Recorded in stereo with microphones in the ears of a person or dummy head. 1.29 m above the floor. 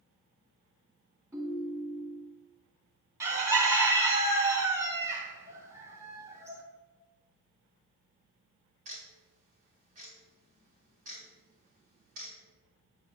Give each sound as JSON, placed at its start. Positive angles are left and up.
{"t": 1.3, "sound": "a ringtone", "side_deg": -20, "distance_m": 1.2}
{"t": 3.2, "sound": "a bird", "side_deg": -20, "distance_m": 0.9}
{"t": 8.8, "sound": "ticking", "side_deg": -30, "distance_m": 1.7}